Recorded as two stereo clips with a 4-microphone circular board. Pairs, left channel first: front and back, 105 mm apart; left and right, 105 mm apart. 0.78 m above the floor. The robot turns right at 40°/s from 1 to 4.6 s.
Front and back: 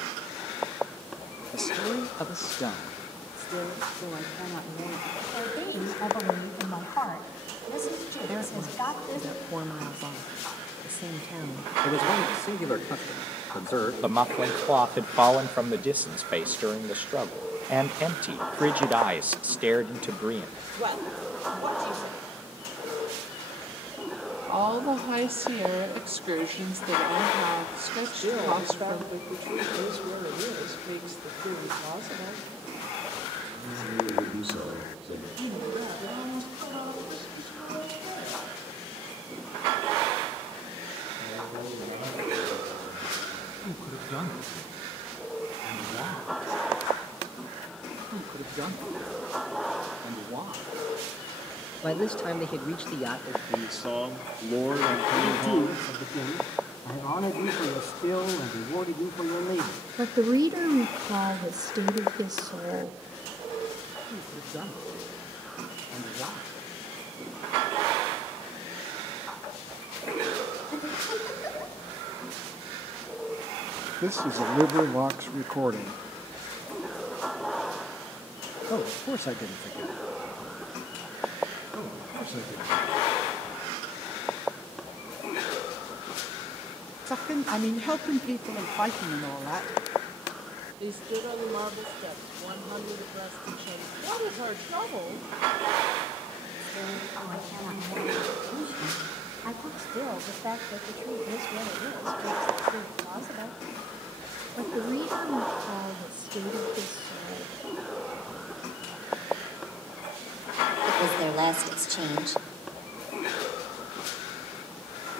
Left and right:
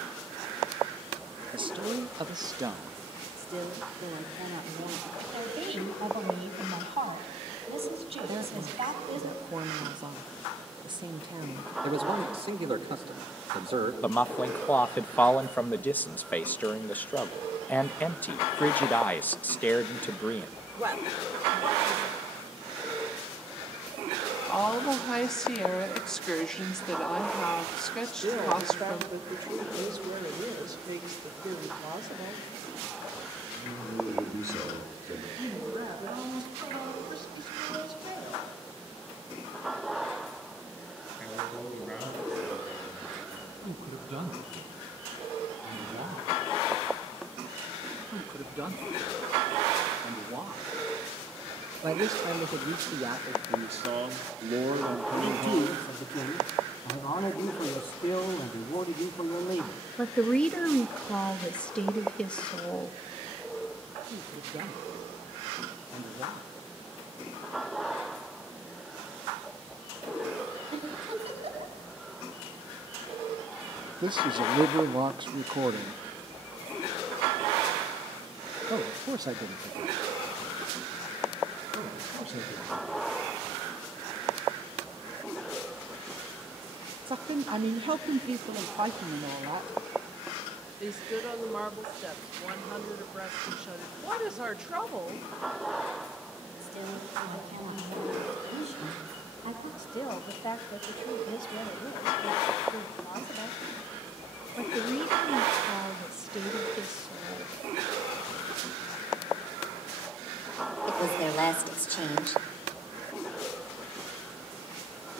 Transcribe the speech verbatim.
The story of a stone. Still, still, I cannot wait. Again, I believe in my heart. Listen to you. There's a fact is a poor man's bar. The same town. It was one singular custom. Observed. The muffling cloth had fallen from the Disson's face during the struggle, and empty, frigid eyes stared into Brian. What? All the High Sierra excursions that I have sketched yeah, across from the truth is where it is makes the theory plausible. You would do so. Who could have done it? And why? Who could have done it? And why? By this time they had reached the yacht of the song, Lord and King of the King. I have honored you for your skill and rewarded you for your labor. Let the reader recall the state of his soul. Who could have done it? And why? This is a LibriVox recording. Oh, of course I didn't think of it. Oh, of course I didn't. Something, I mean, helping people and fighting and all that. They stood on the marble steps, one hundred abreast each other. What is our trouble? I think still the fact that the truth is what it is makes the truth plausible. But the reason it's called the state of his soul. It was their last exchange.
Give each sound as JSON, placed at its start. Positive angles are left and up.
{"t": 1.5, "sound": "a man speaking", "azimuth_deg": -90, "distance_m": 0.5}
{"t": 3.4, "sound": "a woman speaking", "azimuth_deg": -130, "distance_m": 2.0}
{"t": 5.2, "sound": "a woman speaking", "azimuth_deg": -65, "distance_m": 5.0}
{"t": 8.2, "sound": "a woman speaking", "azimuth_deg": -110, "distance_m": 1.0}
{"t": 11.8, "sound": "a man speaking", "azimuth_deg": -60, "distance_m": 2.5}
{"t": 14.0, "sound": "a man speaking", "azimuth_deg": 130, "distance_m": 0.5}
{"t": 20.8, "sound": "a woman speaking", "azimuth_deg": -155, "distance_m": 2.0}
{"t": 24.5, "sound": "a woman speaking", "azimuth_deg": 175, "distance_m": 1.2}
{"t": 28.0, "sound": "a woman speaking", "azimuth_deg": -145, "distance_m": 3.5}
{"t": 33.5, "sound": "a man speaking", "azimuth_deg": -150, "distance_m": 9.5}
{"t": 35.4, "sound": "a woman speaking", "azimuth_deg": -140, "distance_m": 7.5}
{"t": 41.2, "sound": "a man speaking", "azimuth_deg": 175, "distance_m": 7.5}
{"t": 43.6, "sound": "a man speaking", "azimuth_deg": -95, "distance_m": 5.0}
{"t": 48.1, "sound": "a man speaking", "azimuth_deg": -155, "distance_m": 1.5}
{"t": 51.8, "sound": "a man speaking", "azimuth_deg": -70, "distance_m": 0.7}
{"t": 53.5, "sound": "a man speaking", "azimuth_deg": -95, "distance_m": 1.2}
{"t": 55.1, "sound": "a man speaking", "azimuth_deg": 50, "distance_m": 1.3}
{"t": 60.0, "sound": "a woman speaking", "azimuth_deg": 165, "distance_m": 0.9}
{"t": 64.1, "sound": "a man speaking", "azimuth_deg": -100, "distance_m": 0.8}
{"t": 70.7, "sound": "a giggle", "azimuth_deg": -70, "distance_m": 5.5}
{"t": 74.0, "sound": "a man speaking", "azimuth_deg": -120, "distance_m": 0.6}
{"t": 78.7, "sound": "a man speaking", "azimuth_deg": -55, "distance_m": 0.7}
{"t": 81.7, "sound": "a man speaking", "azimuth_deg": -105, "distance_m": 5.5}
{"t": 87.1, "sound": "a woman speaking", "azimuth_deg": -85, "distance_m": 1.0}
{"t": 90.8, "sound": "a woman speaking", "azimuth_deg": -170, "distance_m": 0.9}
{"t": 96.6, "sound": "a woman speaking", "azimuth_deg": -105, "distance_m": 5.5}
{"t": 99.8, "sound": "a woman speaking", "azimuth_deg": 135, "distance_m": 1.4}
{"t": 104.6, "sound": "a woman speaking", "azimuth_deg": -170, "distance_m": 0.9}
{"t": 110.9, "sound": "a woman speaking", "azimuth_deg": 160, "distance_m": 1.7}